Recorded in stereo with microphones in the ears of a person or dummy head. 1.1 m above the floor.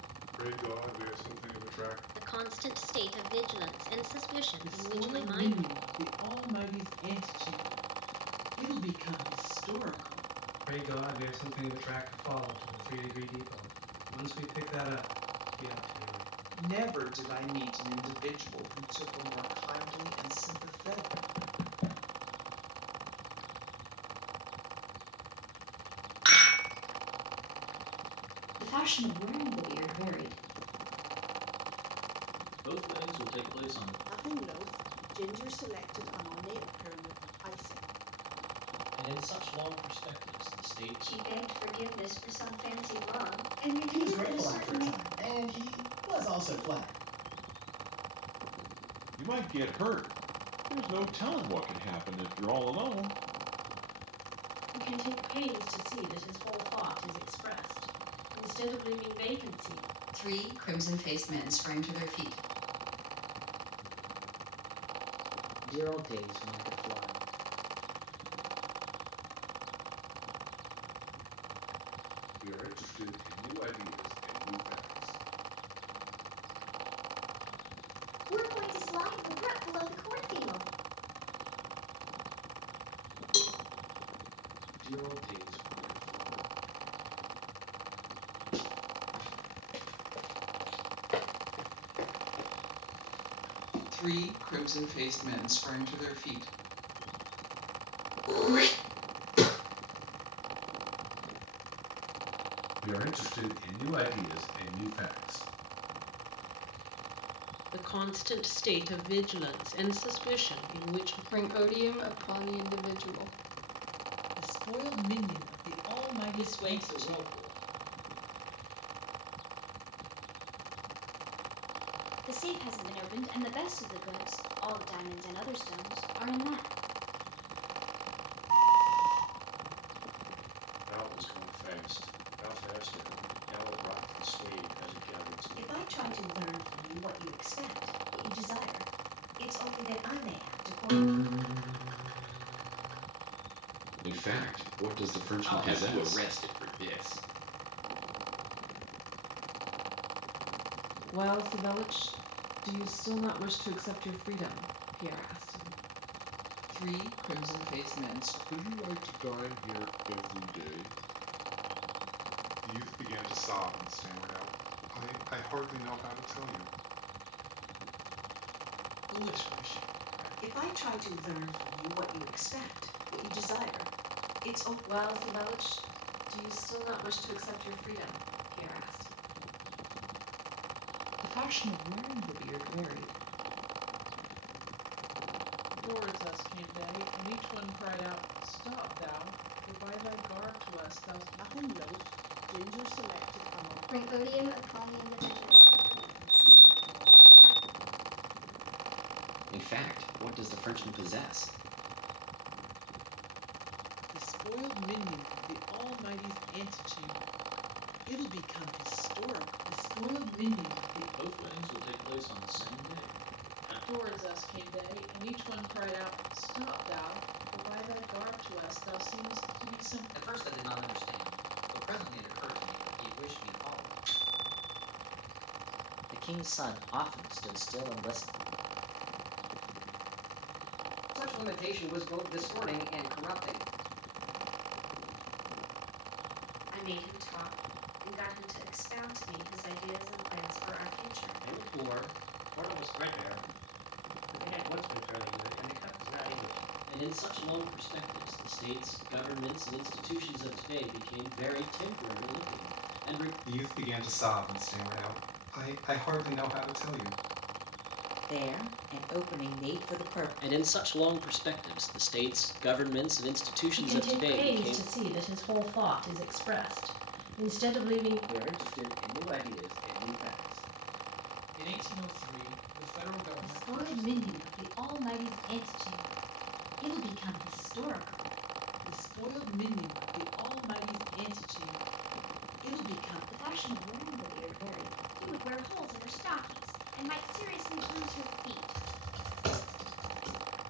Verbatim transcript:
Pray to God, we have something of a track. A constant state of vigilance and suspicion the in which my mind... The of the Almighty's antechamber. It'll become historical. Pray God, we have something of a track to follow to the three-degree depot. Once we pick that up, be up to date. Never did I meet an individual who took a more kindly and sympathetic. The fashion of wearing the beard varied. Both weddings will take place on... Nothing loath, Ginger selected an ornate pyramid with icing. And in such long perspectives, the state... She begged forgiveness for some fancied wrong, and repeated he was grateful after a time, and he was also flattered. You might get hurt. There's no telling what can happen if you're all alone. You can take pains to see that his whole thought is expressed, instead of leaving vacancy. Three crimson-faced men sprang to their feet. Dear old days when I could fly. We are interested in new ideas and new facts. We're going to slide in the brook below the cornfield. Dear old days when I could fly. Three crimson-faced men sprang to their feet. We are interested in new ideas and new facts. The constant state of vigilance and suspicion in which bring odium upon the individual. The spoiled minion of the Almighty. This wake's a whirlpool. The safe hasn't been opened, and the best of the goods, all the diamonds and other stones, are in that. Val was going fast. How fast that the gallant rock swayed as it gathered speed. If I try to learn from you what you expect, what you desire, it's only that I may act accordingly. In fact, what does the Frenchman I'll possess? I'll have you arrested for this. Well, Savelich, do you still not wish to accept your freedom? Pierre asked him. Three crimson-faced men. Would you like to dine here every day? The youth began to sob and stammered out, I, I hardly know how to tell you. Foolish wishing. If I try to learn from you what you expect, what you desire, it's open. Well, Savelich, do you still not wish to accept your freedom? Pierre asked him. The fashion of wearing the beard varied. Towards us came they, and each one cried out, Stop thou, for by thy garb to us thou... Nothing loath, Ginger selected a more... Bring odium upon the individual. In fact, what does the Frenchman possess? The spoiled minion of the Almighty's antechamber. It'll become historical. The spoiled minion of the... Both weddings will take place on the same day. Towards us came they, and each one cried out, Stop thou, for by thy garb to us thou seemest to be some... At first I did not understand, but presently it occurred to me that he wished me to follow him. The king's son often stood still and listened. Such limitation was both distorting and corrupting. I made him talk and got him to expound to me his ideas and plans for our future. They were poor, portable threadbare, but they had once been fairly good, and the cut was not English. And in such long perspectives, the states, governments, and institutions of today became very temporary looking. And re- the youth began to sob and stammered out, I, I hardly know how to tell you. There, an opening made for the purpose. And in such long perspectives, the states, governments, and institutions of today became... He can take pains to see that his whole thought is expressed, instead of leaving... We are interested in new ideas and new facts. In eighteen oh three, the federal government... The spoiled minion of the Almighty's antechamber. It'll become historical. The spoiled minion of the Almighty's antechamber. It'll become... The fashion of wearing the beard varied. You would wear holes in her stockings, and might seriously bruise her feet.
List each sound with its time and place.
0.4 s a man speaking: 80° left, 1.8 m; by 2.0 s 85° left, 2.5 m
2.1 s a woman speaking: 60° right (ahead or behind), 0.5 m
4.6 s a woman speaking: 60° right (ahead or behind), 0.8 m
10.7 s a man speaking: 85° left, 3 m
16.5 s a woman speaking: 65° right (ahead or behind), 1.2 m
21.1 s knocking: 35° left (ahead or behind), 0.6 m
26.2 s a rattle: 25° right (ahead or behind), 0.9 m
28.6 s a woman speaking: 70° left (ahead or behind), 1.5 m
32.6 s a man speaking: 90° left, 1.2 m
34.0 s a woman speaking: centre (ahead or behind), 0.6 m
39.0 s a man speaking: 40° right (ahead or behind), 1.9 m
41.0 s a woman speaking: 85° left, 2.5 m
43.9 s a man speaking: 40° right (ahead or behind), 1.8 m
49.2 s a man speaking: 45° right (ahead or behind), 0.5 m
54.7 s a woman speaking: 80° left, 3 m
60.1 s a woman speaking: 75° left (ahead or behind), 3 m
65.6 s a man speaking: 15° left (ahead or behind), 0.6 m
72.4 s a man speaking: 80° left, 1.8 m
78.3 s a woman speaking: 75° left (ahead or behind), 1.9 m
83.3 s a cowbell: 40° left (ahead or behind), 1.2 m
84.8 s a man speaking: 70° left (ahead or behind), 3 m
88.5 s footsteps: 35° right (ahead or behind), 1.2 m; by 93.8 s 60° left (ahead or behind), 2.5 m
93.9 s a woman speaking: 80° left, 1.7 m
98.3 s throat clearing: 60° left (ahead or behind), 1.4 m
102.8 s a man speaking: 85° left, 3 m
107.7 s a woman speaking: 50° left (ahead or behind), 0.6 m
111.3 s a woman speaking: 75° left (ahead or behind), 0.6 m
114.4 s a woman speaking: 30° left (ahead or behind), 0.7 m
116.4 s a man speaking: 75° left (ahead or behind), 1.3 m
122.3 s a woman speaking: 25° left (ahead or behind), 0.8 m
128.5 s a flute: 80° right, 0.9 m
130.9 s a man speaking: 75° left (ahead or behind), 2.5 m
135.6 s a woman speaking: 35° right (ahead or behind), 1.7 m
140.9 s a guitar: 65° right (ahead or behind), 0.7 m
144.0 s a man speaking: 55° right (ahead or behind), 0.7 m
145.5 s a man speaking: 50° right (ahead or behind), 0.8 m
151.1 s a woman speaking: 30° left (ahead or behind), 0.6 m
156.7 s a woman speaking: 40° left (ahead or behind), 0.6 m
158.5 s a man speaking: 25° left (ahead or behind), 0.6 m
162.6 s a man speaking: centre (ahead or behind), 0.9 m
169.1 s a woman speaking: 55° left (ahead or behind), 0.9 m
170.4 s a woman speaking: 70° left (ahead or behind), 3 m
174.8 s a woman speaking: 75° left (ahead or behind), 2.5 m
181.2 s a woman speaking: 75° right (ahead or behind), 0.9 m
185.8 s a woman speaking: 50° left (ahead or behind), 0.8 m
191.3 s a woman speaking: 15° right (ahead or behind), 0.7 m
193.9 s a woman speaking: 70° left (ahead or behind), 1.2 m
195.2 s a fire alarm: 15° right (ahead or behind), 1.2 m
199.5 s a man speaking: 45° right (ahead or behind), 0.7 m
204.1 s a woman speaking: 40° left (ahead or behind), 0.6 m
209.7 s a woman speaking: 50° right (ahead or behind), 1.3 m
211.2 s a man speaking: 75° left (ahead or behind), 2.5 m
213.8 s a woman speaking: 70° right (ahead or behind), 1.6 m
220.1 s a man speaking: 75° left (ahead or behind), 1.9 m
224.1 s a microwave: 60° right (ahead or behind), 1.5 m
226.1 s a man speaking: centre (ahead or behind), 0.7 m
231.1 s a man speaking: 65° left (ahead or behind), 1.3 m
236.7 s a woman speaking: 75° left (ahead or behind), 2.5 m
241.4 s a man speaking: 75° left (ahead or behind), 1.4 m
246.9 s a man speaking: 75° left (ahead or behind), 1.5 m
253.4 s a man speaking: 90° left, 1.1 m
258.3 s a woman speaking: 30° left (ahead or behind), 0.8 m
260.4 s a man speaking: 50° left (ahead or behind), 0.6 m
263.8 s a woman speaking: 60° right (ahead or behind), 0.8 m
268.3 s a man speaking: 25° right (ahead or behind), 0.8 m
271.6 s a man speaking: 40° right (ahead or behind), 1.8 m
273.4 s a woman speaking: 10° right (ahead or behind), 1.3 m
278.9 s a woman speaking: 75° left (ahead or behind), 0.8 m
283.3 s a woman speaking: 10° left (ahead or behind), 1.1 m
285.2 s a woman speaking: 45° left (ahead or behind), 1.0 m
287.8 s typing on a keyboard: 35° right (ahead or behind), 1.7 m